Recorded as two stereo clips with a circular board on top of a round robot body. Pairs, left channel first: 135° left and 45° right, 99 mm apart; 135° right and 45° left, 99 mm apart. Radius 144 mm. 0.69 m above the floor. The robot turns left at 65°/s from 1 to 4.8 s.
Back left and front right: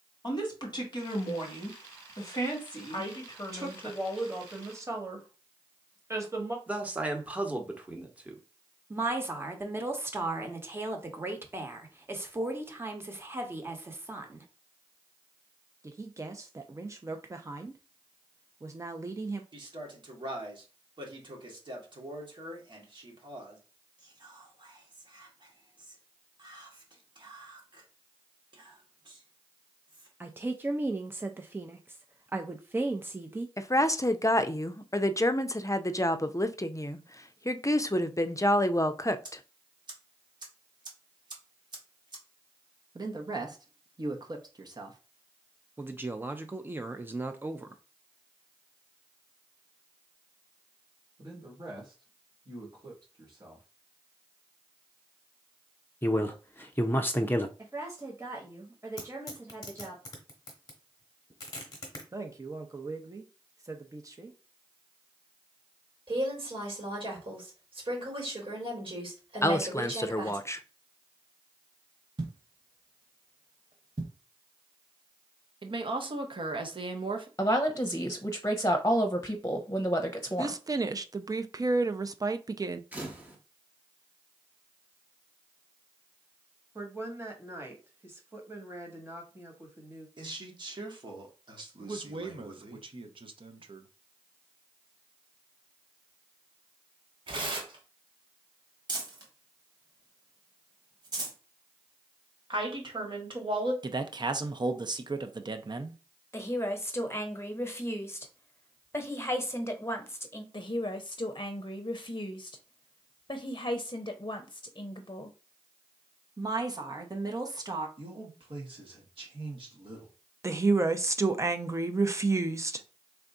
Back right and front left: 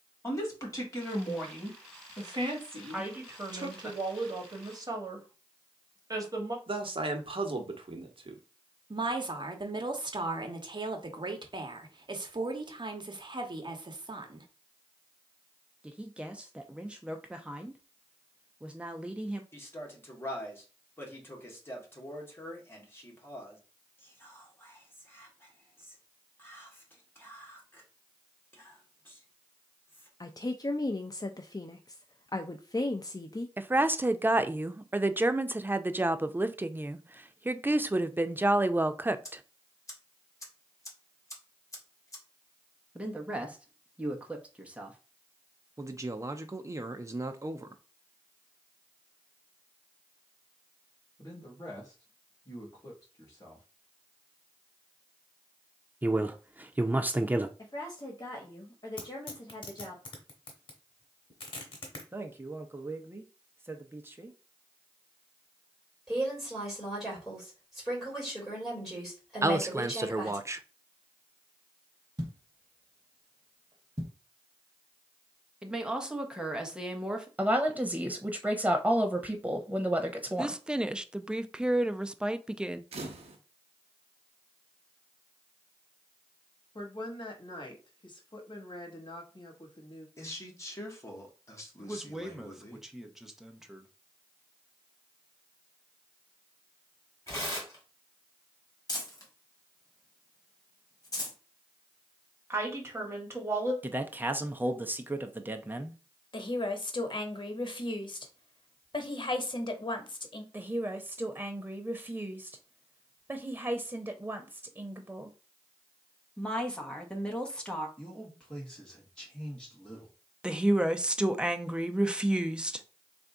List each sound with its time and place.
0.2 s a woman speaking: 170° left, 2.5 m; by 3.9 s 20° right, 2.5 m
2.9 s a woman speaking: 130° left, 1.5 m; by 6.6 s 5° left, 1.5 m
6.7 s a man speaking: 30° left, 1.0 m
8.9 s a woman speaking: 15° left, 1.1 m
15.8 s a woman speaking: 25° right, 0.7 m
19.5 s a man speaking: 70° right, 1.7 m
24.0 s whispering: 70° right, 1.9 m
30.2 s a woman speaking: 105° right, 0.6 m
33.6 s a woman speaking: 105° left, 0.6 m
39.2 s ticking: 80° right, 1.5 m
43.0 s a man speaking: 30° right, 1.2 m
45.8 s a man speaking: 10° left, 0.6 m
51.2 s a man speaking: 85° right, 2 m
56.0 s a man speaking: 95° left, 0.6 m
57.6 s a woman speaking: 100° right, 1.5 m
59.0 s tearing paper: 175° right, 0.9 m
62.1 s a man speaking: 10° right, 0.9 m
66.1 s a woman speaking: 40° right, 2.5 m
69.4 s a man speaking: 90° left, 0.6 m
72.2 s a thud: 5° right, 0.6 m
75.6 s a woman speaking: 35° right, 1.0 m
77.4 s a woman speaking: 105° left, 0.9 m
80.4 s a woman speaking: 30° right, 0.5 m
82.9 s a camera shutter: 30° left, 0.7 m
86.8 s a woman speaking: 105° right, 1.4 m
90.2 s a man speaking: 75° right, 1.4 m
91.8 s a man speaking: 40° right, 0.9 m
97.3 s tearing paper: 75° right, 2.5 m
98.9 s crumpling: 85° right, 1.8 m
102.5 s a woman speaking: 20° right, 1.8 m
103.8 s a man speaking: 20° right, 0.7 m
106.3 s a woman speaking: 165° right, 1.1 m
110.5 s a woman speaking: 105° left, 0.7 m
116.4 s a woman speaking: 60° right, 1.3 m
118.0 s a man speaking: 55° right, 1.7 m
120.4 s a woman speaking: 30° right, 0.7 m